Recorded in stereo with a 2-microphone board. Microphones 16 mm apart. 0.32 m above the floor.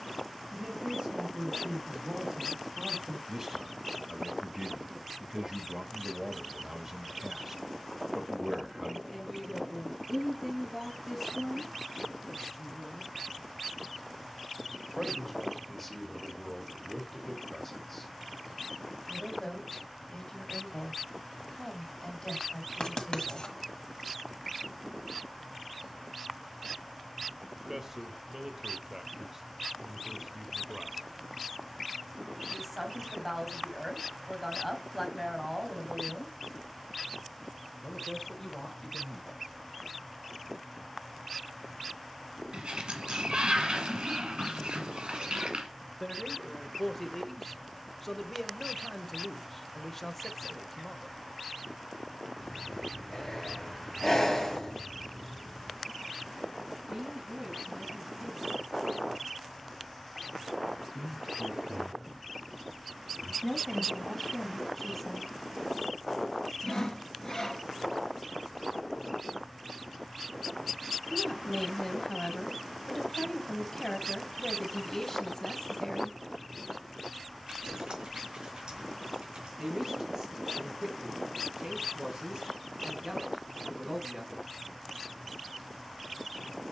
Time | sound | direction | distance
0.5 | a woman speaking | 55° right (ahead or behind) | 2.5 m
3.3 | a man speaking | 20° right (ahead or behind) | 1.1 m
9.1 | a woman speaking | 5° right (ahead or behind) | 2.5 m
14.7 | a man speaking | 15° left (ahead or behind) | 1.4 m
19.1 | a woman speaking | 45° left (ahead or behind) | 2.0 m
22.8 | writing | 60° left (ahead or behind) | 1.3 m
27.6 | a man speaking | 15° right (ahead or behind) | 1.0 m
32.5 | a woman speaking | centre (ahead or behind) | 1.9 m
37.8 | a woman speaking | 35° left (ahead or behind) | 1.4 m
42.5 | a sliding door | 80° right | 2.5 m
46.0 | a man speaking | 20° left (ahead or behind) | 0.9 m
52.4 | breathing | 25° left (ahead or behind) | 2 m
56.9 | a woman speaking | 45° right (ahead or behind) | 3.5 m
60.9 | a man speaking | 35° right (ahead or behind) | 5 m
63.4 | a woman speaking | 20° left (ahead or behind) | 1.9 m
66.6 | sawing | 40° left (ahead or behind) | 0.8 m
71.1 | a woman speaking | 30° left (ahead or behind) | 1.5 m
77.4 | typing on a keyboard | 65° right (ahead or behind) | 4 m
79.6 | a man speaking | 35° right (ahead or behind) | 3.5 m